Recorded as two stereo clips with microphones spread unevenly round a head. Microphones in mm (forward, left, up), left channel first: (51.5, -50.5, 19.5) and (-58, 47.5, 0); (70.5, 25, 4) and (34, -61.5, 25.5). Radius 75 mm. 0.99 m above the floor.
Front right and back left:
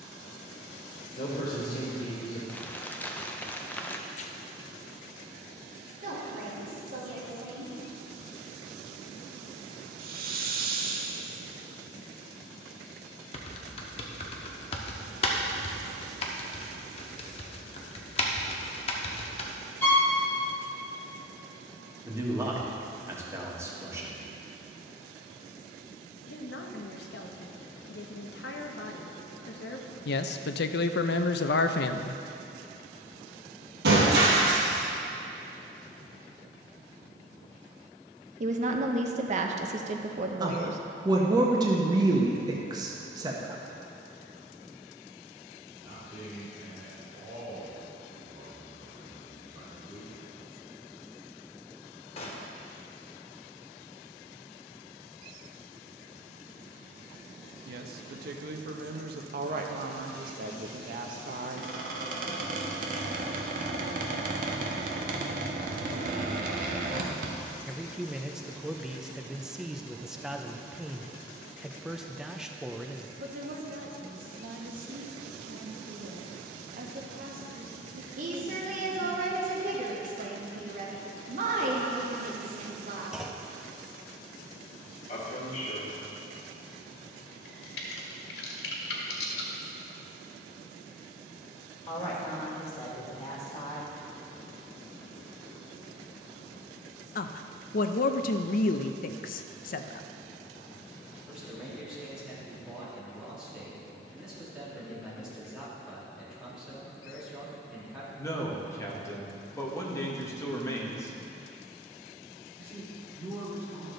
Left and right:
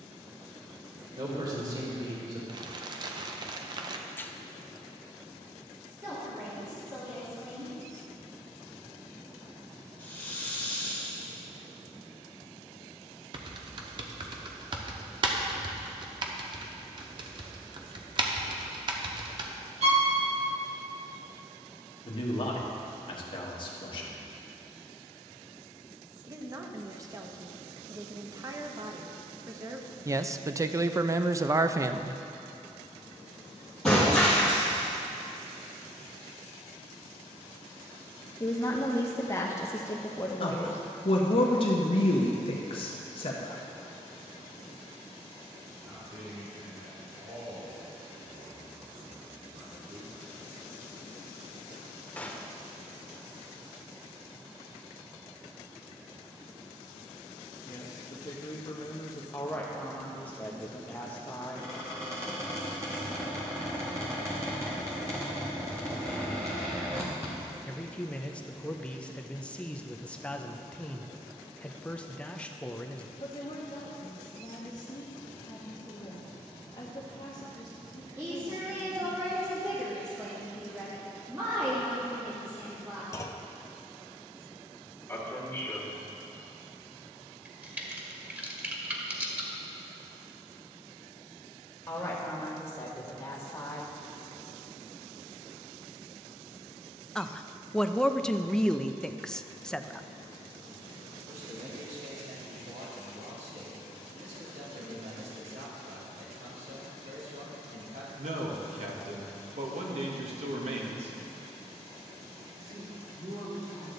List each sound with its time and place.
1.2 s a man speaking: 90° right, 3 m
2.5 s crumpling: 125° right, 0.6 m
4.1 s tearing paper: 5° right, 0.6 m
6.0 s a woman speaking: 175° left, 3.5 m
10.0 s a hiss: 155° left, 0.9 m
13.3 s typing on a keyboard: 90° right, 0.8 m
19.8 s a violin: 120° right, 1.8 m
22.1 s a man speaking: 70° left, 1.4 m
26.2 s a woman speaking: 55° right, 1.0 m
30.1 s a man speaking: 50° right, 0.5 m
33.8 s breaking glass: 160° left, 3 m
38.4 s a woman speaking: 120° left, 0.8 m
40.4 s a woman speaking: 80° left, 0.8 m
45.8 s a man speaking: 150° right, 2.5 m
52.2 s a gunshot: 15° right, 0.8 m
57.6 s a man speaking: 125° left, 0.9 m
59.3 s a woman speaking: 135° left, 0.9 m
61.6 s a squeak: 175° left, 1.1 m
67.7 s a man speaking: 75° left, 0.5 m
73.2 s a woman speaking: 120° left, 1.2 m
78.2 s a woman speaking: 170° left, 1.6 m
83.1 s a clunk: 65° left, 0.5 m
85.1 s a man speaking: 5° left, 1.5 m
87.5 s a crack: 45° right, 1.5 m
91.9 s a woman speaking: 20° left, 1.8 m
97.2 s a woman speaking: 10° right, 0.5 m
101.3 s a man speaking: 135° right, 2.5 m
108.2 s a man speaking: 115° right, 1.3 m
112.6 s a man speaking: 145° right, 2.5 m